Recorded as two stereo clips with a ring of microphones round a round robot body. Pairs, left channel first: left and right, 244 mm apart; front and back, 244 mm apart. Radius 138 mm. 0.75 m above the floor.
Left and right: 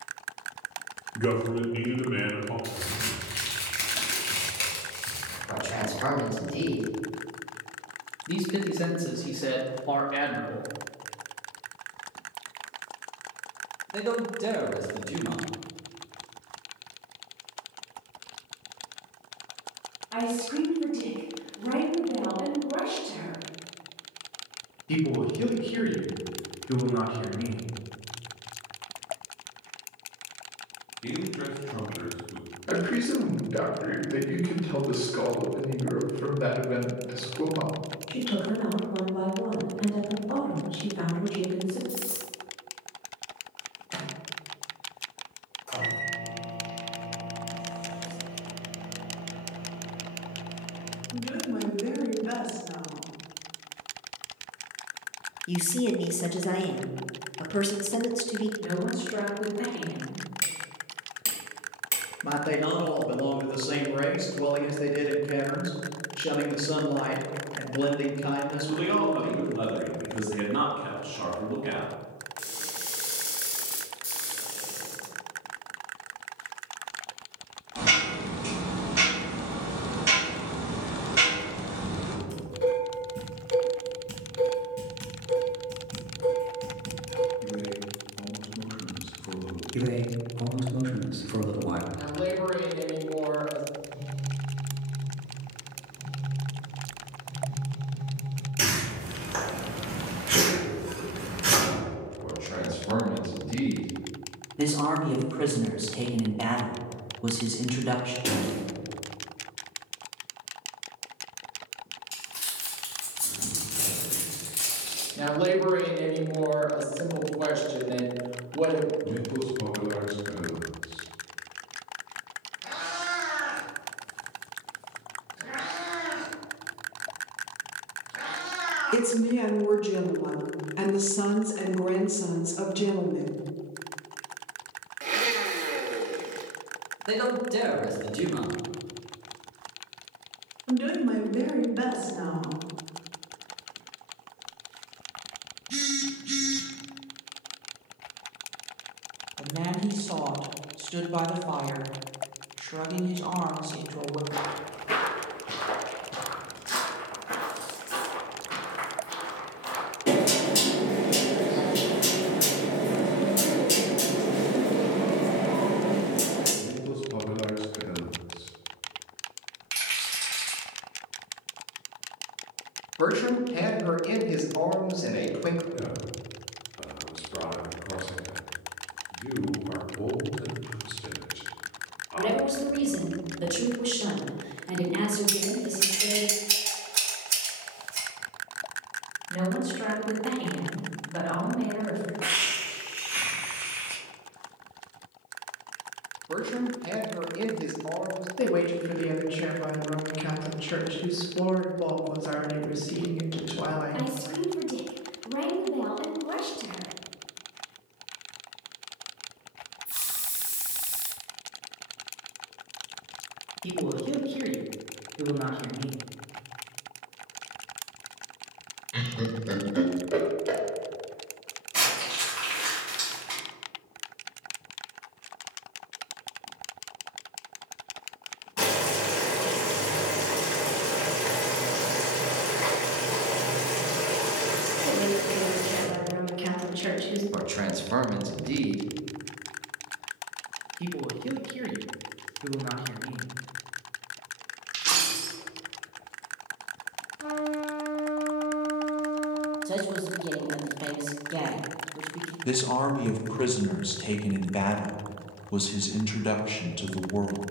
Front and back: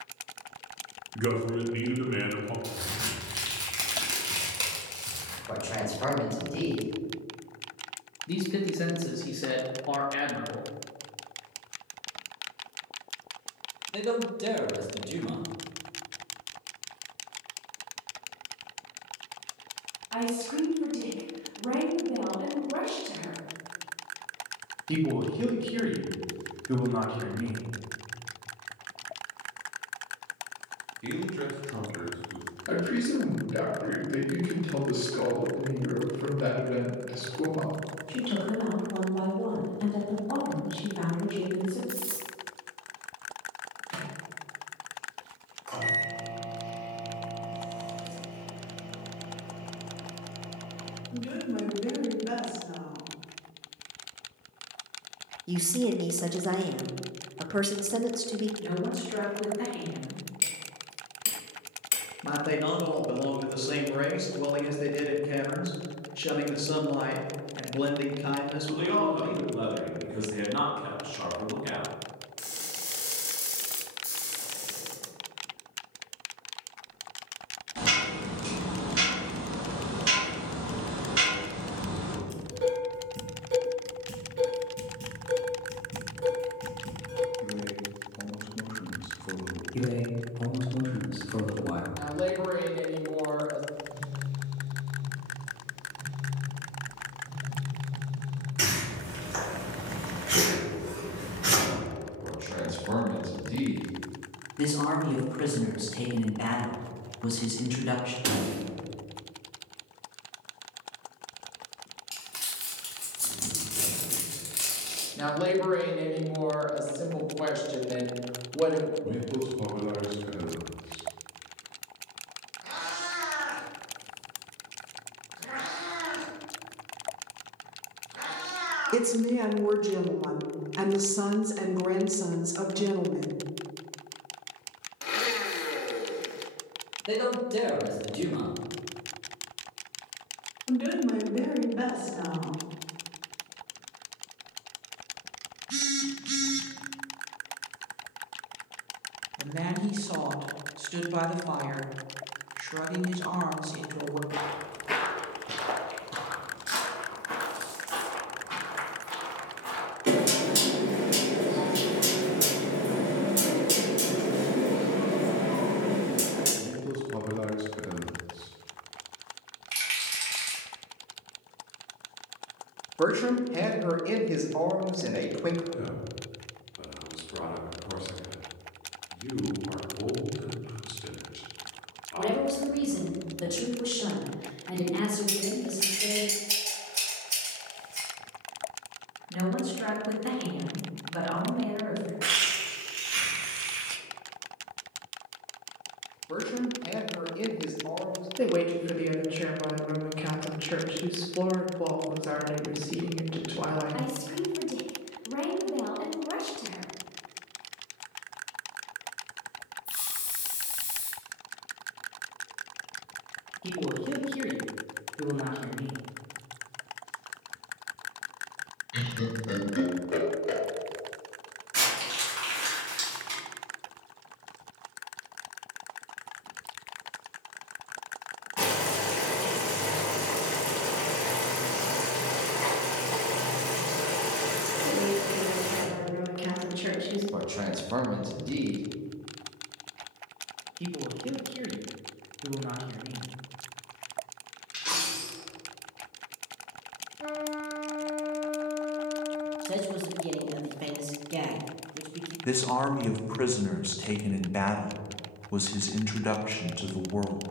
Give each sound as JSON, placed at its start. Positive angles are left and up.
{"t": 1.1, "sound": "a man speaking", "azimuth_deg": 175, "distance_m": 1.0}
{"t": 2.6, "sound": "a crack", "azimuth_deg": 115, "distance_m": 0.9}
{"t": 5.5, "sound": "a man speaking", "azimuth_deg": 75, "distance_m": 1.7}
{"t": 8.3, "sound": "a man speaking", "azimuth_deg": 40, "distance_m": 0.6}
{"t": 13.9, "sound": "a man speaking", "azimuth_deg": -155, "distance_m": 0.7}
{"t": 20.1, "sound": "a woman speaking", "azimuth_deg": -165, "distance_m": 1.4}
{"t": 24.9, "sound": "a man speaking", "azimuth_deg": 110, "distance_m": 1.3}
{"t": 31.0, "sound": "a man speaking", "azimuth_deg": 145, "distance_m": 0.9}
{"t": 32.7, "sound": "a man speaking", "azimuth_deg": 50, "distance_m": 1.3}
{"t": 38.1, "sound": "a woman speaking", "azimuth_deg": 70, "distance_m": 1.5}
{"t": 41.9, "sound": "a dropped coin", "azimuth_deg": 125, "distance_m": 1.0}
{"t": 43.9, "sound": "a microwave", "azimuth_deg": -175, "distance_m": 0.7}
{"t": 45.7, "sound": "a microwave", "azimuth_deg": 110, "distance_m": 1.5}
{"t": 51.1, "sound": "a woman speaking", "azimuth_deg": 45, "distance_m": 1.6}
{"t": 55.5, "sound": "a woman speaking", "azimuth_deg": 120, "distance_m": 0.5}
{"t": 58.6, "sound": "a woman speaking", "azimuth_deg": 45, "distance_m": 1.3}
{"t": 60.4, "sound": "hammering", "azimuth_deg": 15, "distance_m": 1.1}
{"t": 62.2, "sound": "a man speaking", "azimuth_deg": 45, "distance_m": 0.8}
{"t": 68.7, "sound": "a man speaking", "azimuth_deg": -145, "distance_m": 1.5}
{"t": 72.4, "sound": "crushing", "azimuth_deg": 75, "distance_m": 1.4}
{"t": 77.8, "sound": "ticking", "azimuth_deg": -165, "distance_m": 1.5}
{"t": 82.3, "sound": "dishes clattering", "azimuth_deg": 140, "distance_m": 1.8}
{"t": 87.4, "sound": "a man speaking", "azimuth_deg": 75, "distance_m": 1.0}
{"t": 89.7, "sound": "a man speaking", "azimuth_deg": -65, "distance_m": 0.8}
{"t": 91.9, "sound": "a woman speaking", "azimuth_deg": 105, "distance_m": 1.5}
{"t": 93.7, "sound": "a phone buzzing", "azimuth_deg": -175, "distance_m": 1.5}
{"t": 98.6, "sound": "a whoosh", "azimuth_deg": -155, "distance_m": 1.5}
{"t": 102.2, "sound": "a man speaking", "azimuth_deg": 130, "distance_m": 1.3}
{"t": 104.6, "sound": "a man speaking", "azimuth_deg": -10, "distance_m": 0.8}
{"t": 108.2, "sound": "a door slam", "azimuth_deg": 155, "distance_m": 0.7}
{"t": 112.1, "sound": "crumpling", "azimuth_deg": 90, "distance_m": 1.4}
{"t": 115.2, "sound": "a woman speaking", "azimuth_deg": -85, "distance_m": 0.9}
{"t": 119.0, "sound": "a man speaking", "azimuth_deg": 135, "distance_m": 0.7}
{"t": 122.6, "sound": "a cat meowing", "azimuth_deg": 175, "distance_m": 1.2}
{"t": 128.9, "sound": "a woman speaking", "azimuth_deg": 120, "distance_m": 0.6}
{"t": 135.0, "sound": "a blender", "azimuth_deg": -30, "distance_m": 0.6}
{"t": 137.1, "sound": "a man speaking", "azimuth_deg": -115, "distance_m": 1.2}
{"t": 140.7, "sound": "a woman speaking", "azimuth_deg": -95, "distance_m": 1.4}
{"t": 145.7, "sound": "a phone buzzing", "azimuth_deg": -155, "distance_m": 0.6}
{"t": 149.4, "sound": "a woman speaking", "azimuth_deg": -150, "distance_m": 0.5}
{"t": 154.3, "sound": "footsteps", "azimuth_deg": 25, "distance_m": 0.8}
{"t": 160.1, "sound": "knocking", "azimuth_deg": 140, "distance_m": 1.8}
{"t": 166.6, "sound": "a man speaking", "azimuth_deg": 110, "distance_m": 0.5}
{"t": 169.7, "sound": "a rattle", "azimuth_deg": -170, "distance_m": 1.2}
{"t": 173.0, "sound": "a man speaking", "azimuth_deg": 100, "distance_m": 0.8}
{"t": 175.7, "sound": "a man speaking", "azimuth_deg": 45, "distance_m": 1.3}
{"t": 182.2, "sound": "a woman speaking", "azimuth_deg": -60, "distance_m": 1.1}
{"t": 185.3, "sound": "scissors", "azimuth_deg": -115, "distance_m": 1.2}
{"t": 189.3, "sound": "a woman speaking", "azimuth_deg": 180, "distance_m": 1.4}
{"t": 192.2, "sound": "laughter", "azimuth_deg": -170, "distance_m": 0.6}
{"t": 196.3, "sound": "a man speaking", "azimuth_deg": -45, "distance_m": 0.6}
{"t": 198.4, "sound": "a woman speaking", "azimuth_deg": 95, "distance_m": 0.9}
{"t": 203.9, "sound": "a woman speaking", "azimuth_deg": 60, "distance_m": 0.9}
{"t": 209.8, "sound": "a hiss", "azimuth_deg": 15, "distance_m": 1.6}
{"t": 213.6, "sound": "a man speaking", "azimuth_deg": -130, "distance_m": 1.0}
{"t": 218.9, "sound": "laughter", "azimuth_deg": -10, "distance_m": 1.1}
{"t": 221.7, "sound": "crumpling", "azimuth_deg": -175, "distance_m": 1.9}
{"t": 228.6, "sound": "boiling", "azimuth_deg": 80, "distance_m": 1.7}
{"t": 234.8, "sound": "a woman speaking", "azimuth_deg": -125, "distance_m": 1.1}
{"t": 237.3, "sound": "a man speaking", "azimuth_deg": -110, "distance_m": 0.6}
{"t": 240.8, "sound": "a man speaking", "azimuth_deg": -125, "distance_m": 0.6}
{"t": 244.7, "sound": "a dropped coin", "azimuth_deg": -95, "distance_m": 0.5}
{"t": 247.2, "sound": "a trumpet", "azimuth_deg": 130, "distance_m": 1.5}
{"t": 249.7, "sound": "a man speaking", "azimuth_deg": -150, "distance_m": 0.5}
{"t": 252.4, "sound": "a man speaking", "azimuth_deg": 65, "distance_m": 0.5}